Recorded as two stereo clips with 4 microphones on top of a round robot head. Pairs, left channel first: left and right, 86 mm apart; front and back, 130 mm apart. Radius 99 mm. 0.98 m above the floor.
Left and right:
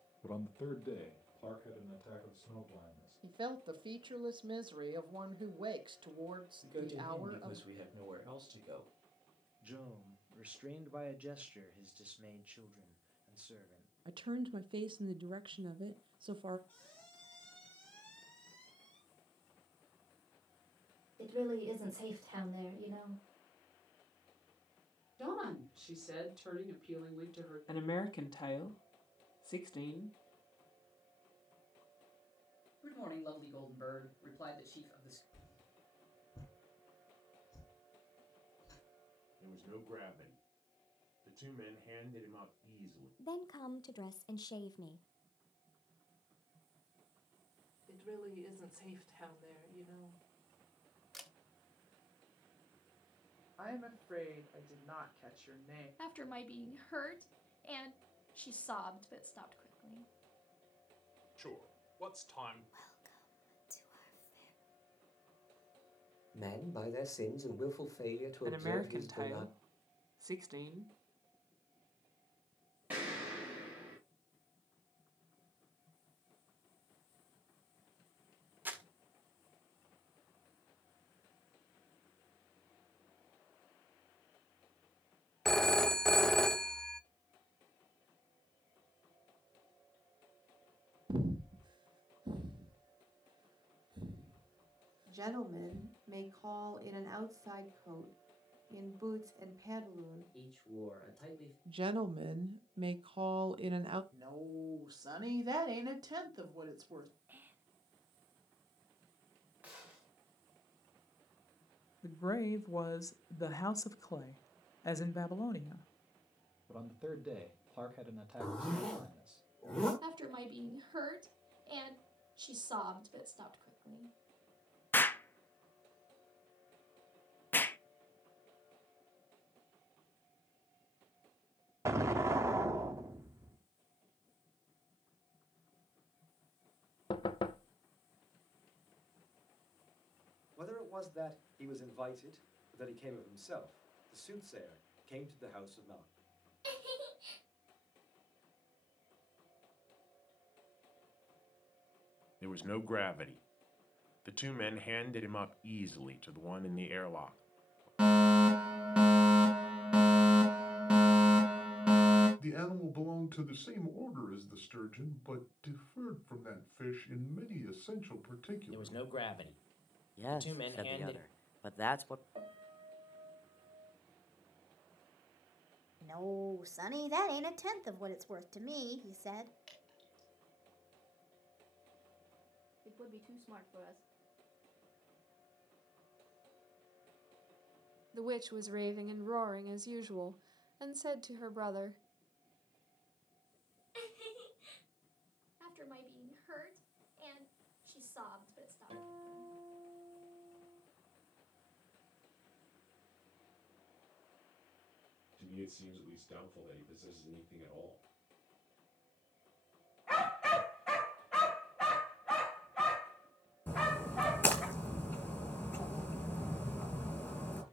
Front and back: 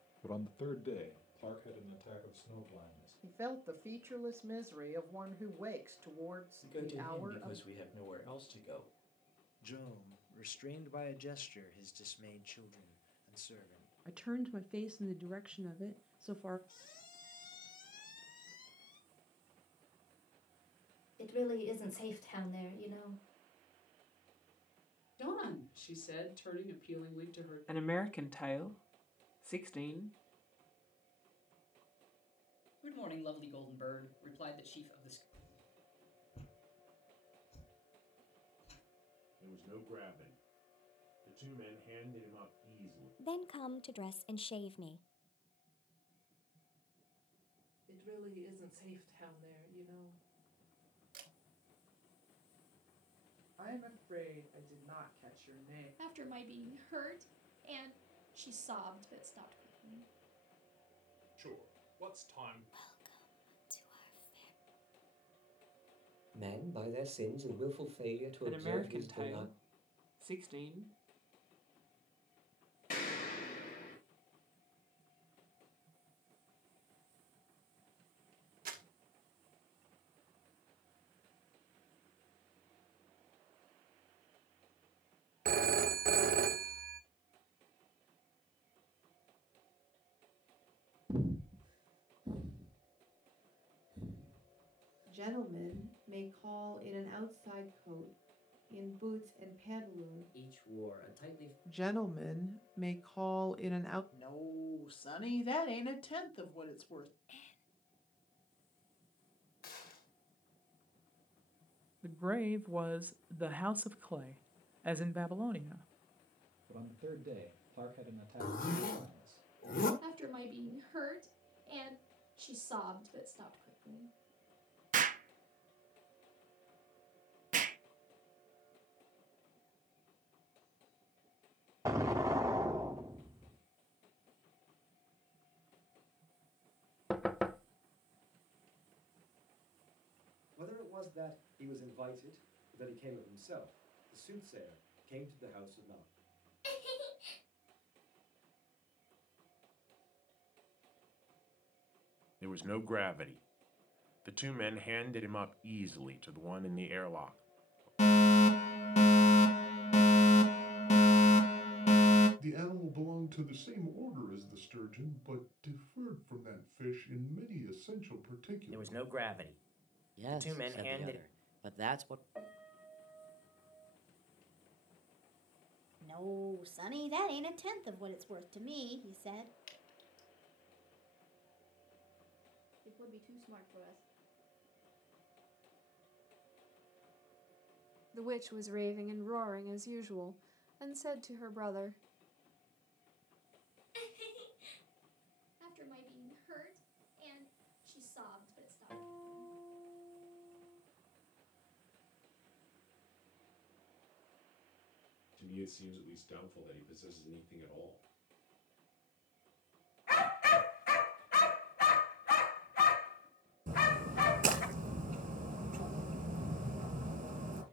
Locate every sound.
0.2 s a man speaking: 60° left, 0.7 m; by 3.1 s 15° left, 4.5 m
3.2 s a woman speaking: 110° right, 1.3 m
6.6 s a man speaking: 50° right, 2.5 m
9.6 s a man speaking: 10° right, 1.1 m
14.1 s a woman speaking: 100° right, 0.7 m
16.7 s a squeak: 10° left, 2.5 m
21.2 s a woman speaking: 30° right, 3.5 m
25.2 s a woman speaking: 5° right, 4 m
27.7 s a woman speaking: 75° left, 1.1 m
32.8 s a man speaking: 30° left, 3 m
35.3 s a whoosh: 35° left, 2.5 m
39.4 s a man speaking: 140° right, 3 m
43.2 s a woman speaking: 45° left, 0.6 m
47.9 s a woman speaking: 170° right, 3.5 m
51.1 s a camera shutter: 175° left, 2 m
53.6 s a woman speaking: 165° right, 1.9 m
56.0 s a woman speaking: 165° left, 1.9 m
61.4 s a man speaking: 175° left, 3.5 m
62.7 s whispering: 40° left, 1.1 m
66.3 s a man speaking: 140° left, 1.6 m
68.5 s a woman speaking: 130° right, 1.2 m
72.9 s an explosion: 15° right, 6 m
78.7 s crumpling: 160° right, 1.7 m
85.5 s a phone ringing: 175° left, 0.6 m
91.1 s breathing: 120° right, 1.4 m
95.1 s a woman speaking: 140° right, 2.5 m
100.3 s a man speaking: 5° left, 3 m
101.7 s a woman speaking: 90° right, 1.0 m
104.1 s a woman speaking: 45° right, 1.8 m
107.3 s whispering: 20° right, 0.6 m
109.6 s a gunshot: 10° right, 2.5 m
112.0 s a woman speaking: 105° left, 1.0 m
116.7 s a man speaking: 170° right, 1.4 m
118.4 s a zipper: 5° left, 1.8 m
120.0 s a woman speaking: 120° right, 3 m
124.9 s an explosion: 160° left, 0.7 m
131.8 s an explosion: 120° right, 0.5 m
137.1 s knocking: 90° left, 0.7 m
140.6 s a man speaking: 175° right, 2.5 m
146.6 s a giggle: 40° right, 5.5 m
152.4 s a man speaking: 125° left, 0.9 m
158.0 s a fire alarm: 15° right, 2.5 m
162.4 s a man speaking: 160° left, 2.5 m
168.7 s a man speaking: 110° left, 1.3 m
170.2 s a man speaking: 160° left, 0.6 m
172.3 s a piano: 100° right, 1.9 m
176.0 s a woman speaking: 140° right, 1.1 m
179.7 s dripping: 5° left, 2.5 m
182.8 s a woman speaking: 155° right, 1.3 m
188.1 s a woman speaking: 120° right, 0.8 m
193.9 s a giggle: 5° left, 6.5 m
195.6 s a woman speaking: 155° right, 4 m
198.9 s a guitar: 85° right, 3 m
205.4 s a man speaking: 15° right, 5 m
210.1 s a dog barking: 5° left, 1.8 m
213.7 s a splash: 160° left, 3 m